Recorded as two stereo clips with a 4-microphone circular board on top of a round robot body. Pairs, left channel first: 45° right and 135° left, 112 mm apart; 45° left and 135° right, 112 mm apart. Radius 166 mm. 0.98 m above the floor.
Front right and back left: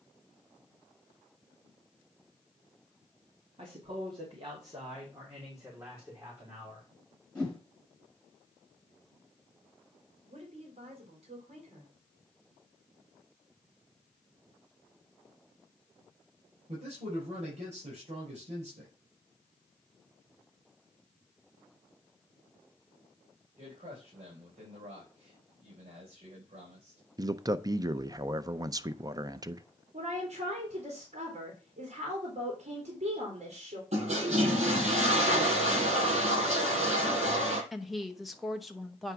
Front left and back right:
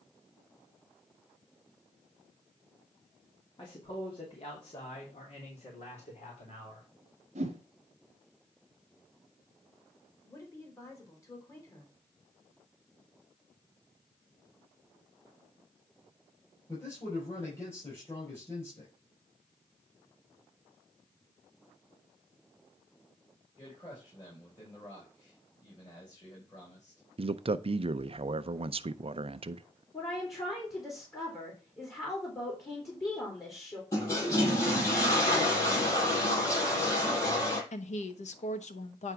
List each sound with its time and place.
3.6 s a man speaking: 95° left, 2.5 m; by 6.9 s 70° left, 3.5 m
7.3 s a whoosh: 125° right, 1.1 m
10.3 s a woman speaking: 110° left, 3 m
16.7 s a man speaking: 110° left, 5.5 m
23.6 s a man speaking: 100° left, 5 m
27.2 s a man speaking: 170° right, 0.6 m
29.9 s a woman speaking: 110° left, 3 m
33.9 s a toilet flushing: 110° left, 7 m
37.7 s a woman speaking: 45° left, 1.2 m